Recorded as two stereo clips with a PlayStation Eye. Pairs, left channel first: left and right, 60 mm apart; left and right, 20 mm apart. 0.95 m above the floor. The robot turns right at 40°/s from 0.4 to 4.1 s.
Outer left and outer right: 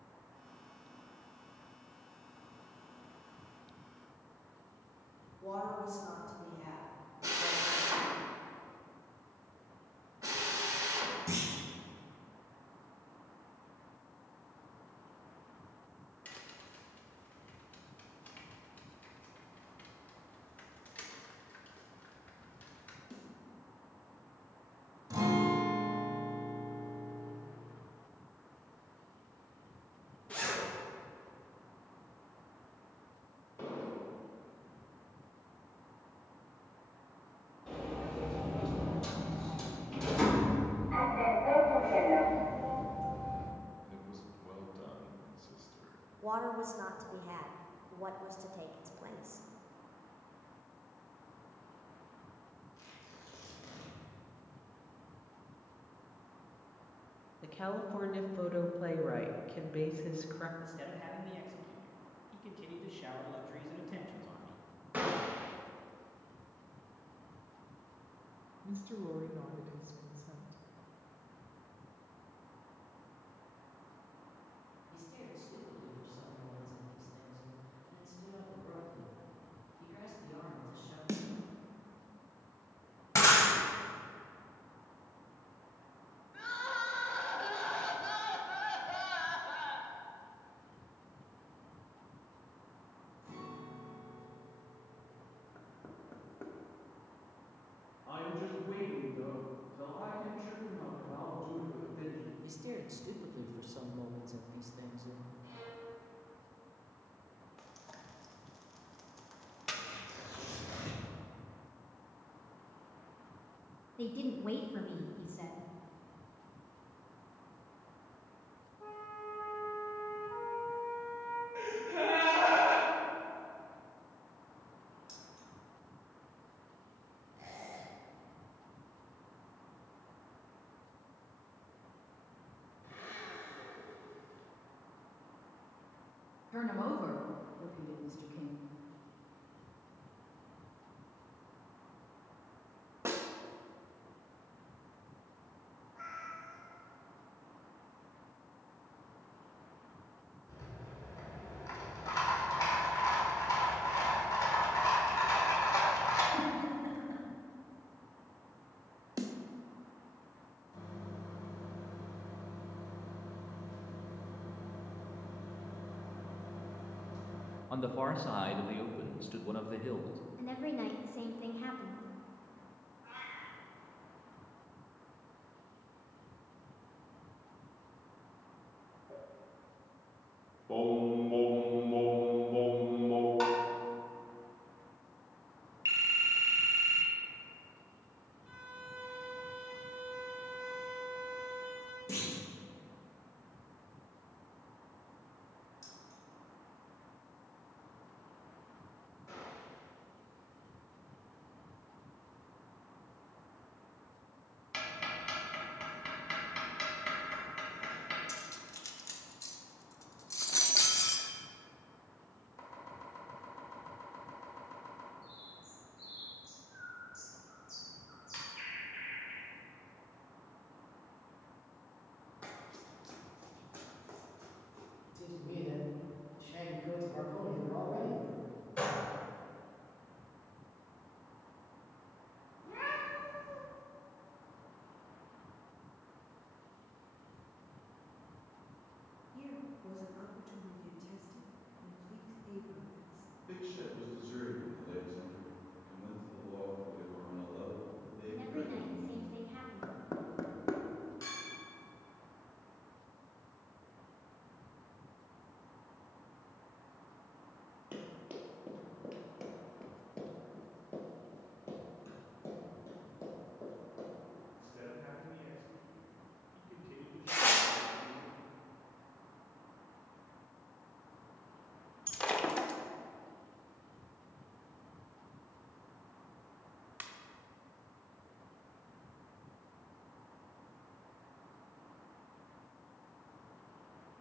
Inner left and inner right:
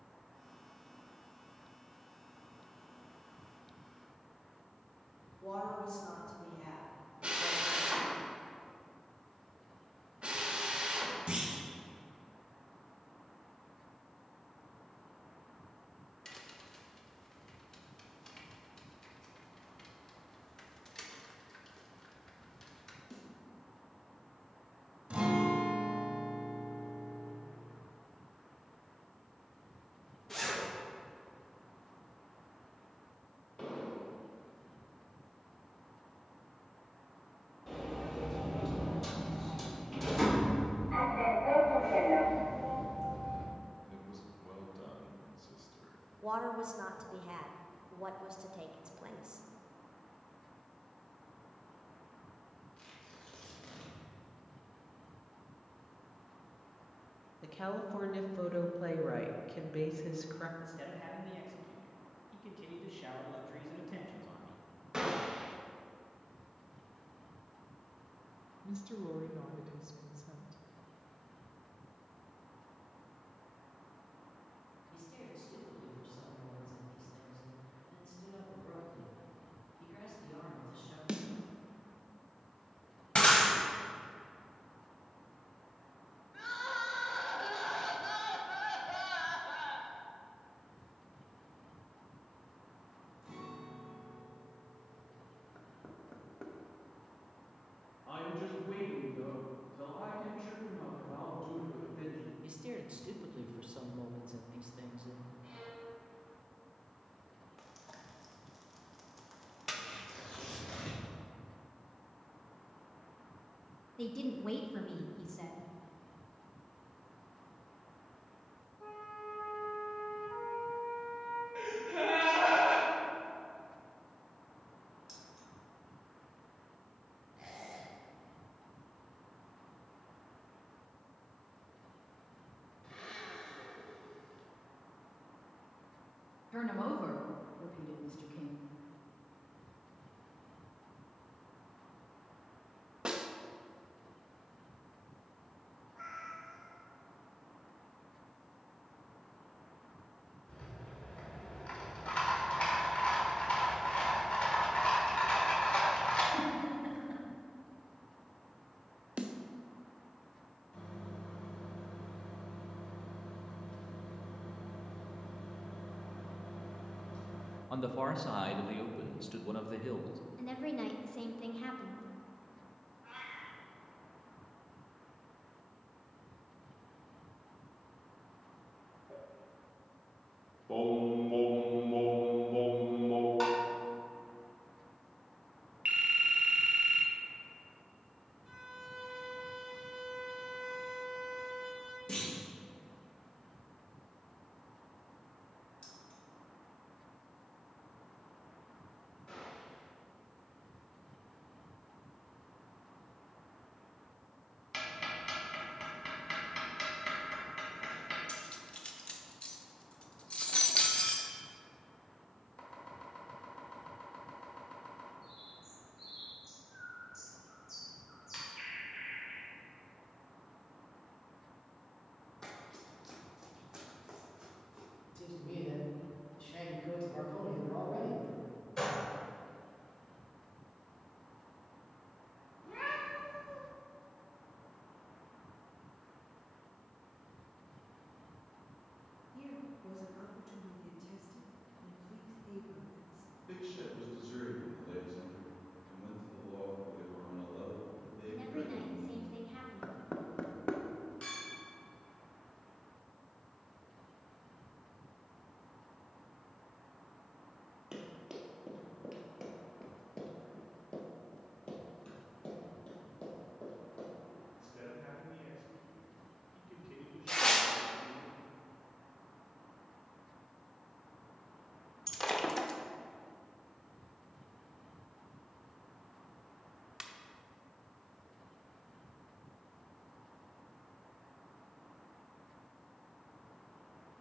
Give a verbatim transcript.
Water was not to be had. It was well done, sister. Water was not to be had. What was to take its place? The California photo playwright can base his craft. Instead of having me execute him, he continued to shower luxuries and attentions on me. Mister Rory nodded his consent. He stared stupidly for some moments at these things, then stood up abruptly. He grasped the arm of the shovel. I'm just waiting, though, till I get sure enough and I'll do it with a vengeance. He stared stupidly for some moments at these things and... They didn't wait for me, he said. Turn him over, repeated Mister King. On the far side of the open stood one of the hills. And every night the same thing happened. Boom, boom, boom, boom, boom. Seems to me that the shaggy coats of our ponies are all ready. Here was an opportunity tested and pleased Abrahamites. Big Shed was deserted in the late winter. They went to the loft where they were on a level with the big and every night the same thing happened. Instead of having me execute him, he continued to shower luxuries and...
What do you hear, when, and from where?
5.4 s a woman speaking: 65° left (ahead or behind), 2 m
7.2 s a drill: 65° right (ahead or behind), 1.1 m
11.3 s a clunk: 60° right (ahead or behind), 2 m
16.2 s a crack: 25° left (ahead or behind), 0.8 m
23.1 s a snare drum: 20° left (ahead or behind), 1.8 m
25.1 s a guitar: 80° right, 1.0 m
30.3 s a zipper: 25° left (ahead or behind), 1.3 m
33.6 s an explosion: 45° left (ahead or behind), 1.3 m
37.7 s a sliding door: 10° left (ahead or behind), 1.7 m
43.8 s a man speaking: 10° left (ahead or behind), 1.2 m
46.2 s a woman speaking: 45° right (ahead or behind), 0.6 m
52.8 s tearing paper: 65° left (ahead or behind), 1.5 m
57.4 s a woman speaking: 20° left (ahead or behind), 0.6 m
60.6 s a man speaking: 5° right (ahead or behind), 1.1 m
64.9 s a gunshot: 30° right (ahead or behind), 0.7 m
68.6 s a woman speaking: 35° right (ahead or behind), 0.5 m
74.9 s a man speaking: 80° left, 2.5 m
81.1 s a snare drum: 55° right (ahead or behind), 0.5 m
83.2 s breaking glass: 60° left (ahead or behind), 1.3 m
86.3 s crying: 15° left (ahead or behind), 0.7 m
93.2 s a guitar: 35° right (ahead or behind), 2 m
95.5 s knocking: 45° left (ahead or behind), 0.8 m
98.1 s a woman speaking: 60° left (ahead or behind), 1.1 m
102.4 s a man speaking: 70° right (ahead or behind), 0.7 m
105.4 s a violin: 60° right (ahead or behind), 2.0 m
107.6 s frying: 5° left (ahead or behind), 0.8 m
109.8 s tearing paper: 65° left (ahead or behind), 2.5 m
114.0 s a woman speaking: 30° left (ahead or behind), 0.6 m
118.8 s a flute: 40° left (ahead or behind), 0.9 m
121.5 s a gasp: 45° right (ahead or behind), 1.3 m
125.1 s keys jangling: 10° right (ahead or behind), 1.8 m
127.4 s a squeak: 50° right (ahead or behind), 2.5 m
132.8 s a blender: 40° left (ahead or behind), 0.9 m
136.5 s a woman speaking: 55° left (ahead or behind), 1.0 m
143.1 s a snare drum: 45° right (ahead or behind), 0.6 m
145.9 s a cat meowing: 5° left (ahead or behind), 0.8 m
150.5 s a rattle: 75° left (ahead or behind), 1.3 m
156.3 s a giggle: 60° right (ahead or behind), 1.5 m
159.2 s a snare drum: 75° right (ahead or behind), 0.5 m
160.7 s a microwave: 75° left (ahead or behind), 1.3 m
167.7 s a man speaking: 25° left (ahead or behind), 0.5 m
170.4 s a woman speaking: 40° left (ahead or behind), 0.6 m
173.0 s a cat meowing: 40° right (ahead or behind), 2 m
179.1 s crumpling: 80° right, 1.2 m
180.7 s singing: 20° left (ahead or behind), 0.9 m
183.4 s tapping: 10° left (ahead or behind), 1.3 m
185.8 s a phone ringing: 80° right, 0.7 m
188.5 s a violin: 15° right (ahead or behind), 1.1 m
192.1 s a clunk: 55° left (ahead or behind), 1.3 m
195.8 s keys jangling: 70° left (ahead or behind), 1.6 m
199.3 s a gunshot: 55° left (ahead or behind), 2 m
204.7 s ticking: 10° left (ahead or behind), 1.6 m
208.3 s cutlery clinking: 60° left (ahead or behind), 0.6 m
212.6 s chopping: 60° left (ahead or behind), 1.4 m
215.2 s a bird: 15° right (ahead or behind), 2.5 m
218.3 s a ringtone: 25° left (ahead or behind), 2.5 m
222.4 s running footsteps: 25° left (ahead or behind), 1.8 m; by 224.9 s 50° right (ahead or behind), 4 m
225.2 s a man speaking: 60° left (ahead or behind), 2.5 m
228.8 s a gunshot: 25° left (ahead or behind), 1.0 m
232.6 s a cat meowing: 55° left (ahead or behind), 2.0 m
239.3 s a woman speaking: centre (ahead or behind), 0.9 m
243.3 s a man speaking: 20° left (ahead or behind), 1.9 m
248.3 s a woman speaking: 35° right (ahead or behind), 0.9 m
249.8 s knocking: 85° left, 0.5 m
251.2 s a clink: 75° left (ahead or behind), 1.5 m
257.9 s running footsteps: 30° right (ahead or behind), 1.7 m; by 264.4 s 70° left (ahead or behind), 2.5 m
264.5 s a man speaking: 30° right (ahead or behind), 2 m
267.3 s tearing paper: 40° left (ahead or behind), 0.9 m
272.1 s breaking glass: 20° left (ahead or behind), 0.6 m
277.0 s a ringtone: 30° right (ahead or behind), 0.6 m